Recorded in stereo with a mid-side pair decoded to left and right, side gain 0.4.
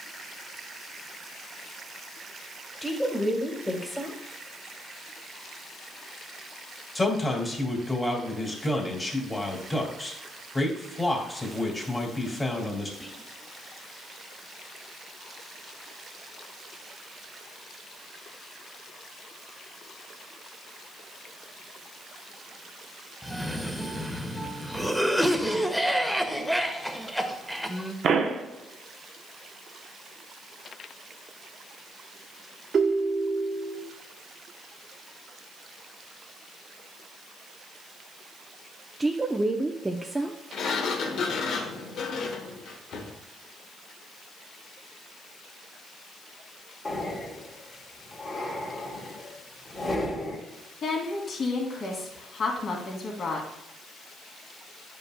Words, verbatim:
Do you really think so? Sometimes he would go out with his gun and shoot wild ducks, great flocks of which might be found on this beach. Do you really think so? Then her tea and crisp hot muffins were brought.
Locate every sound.
2.8 s a woman speaking: straight ahead, 1.6 m
7.0 s a man speaking: 15° left, 2 m
13.0 s whispering: 10° right, 1.2 m
23.2 s a cough: 5° right, 1.1 m
28.0 s a pop: 65° right, 0.8 m
32.7 s a ringtone: 55° right, 1.1 m
39.0 s a woman speaking: 20° right, 0.7 m
40.5 s a sliding door: 70° left, 1.0 m
46.9 s breathing: 30° left, 2.5 m
50.8 s a woman speaking: 50° left, 2.5 m